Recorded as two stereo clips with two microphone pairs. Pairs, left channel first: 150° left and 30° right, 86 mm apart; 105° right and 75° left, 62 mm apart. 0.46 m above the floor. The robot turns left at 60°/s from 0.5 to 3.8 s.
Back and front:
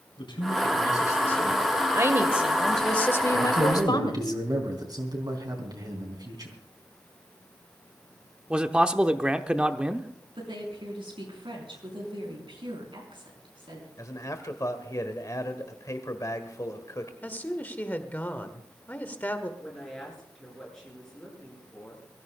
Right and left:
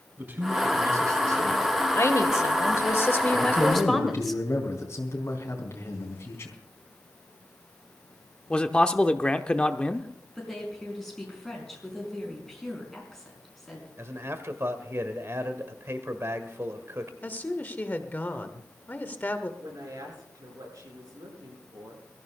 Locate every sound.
0.2 s a man speaking: 135° left, 4 m; by 1.8 s 55° left, 4 m
1.9 s a woman speaking: 75° right, 1.9 m; by 4.3 s 170° left, 1.9 m
3.3 s a man speaking: 40° right, 4 m; by 6.6 s 65° right, 4 m
8.5 s a man speaking: 85° right, 0.8 m
10.3 s a woman speaking: 20° right, 5 m
14.0 s a man speaking: 110° left, 1.5 m
17.2 s a woman speaking: 150° right, 1.5 m
19.6 s a woman speaking: 65° left, 7 m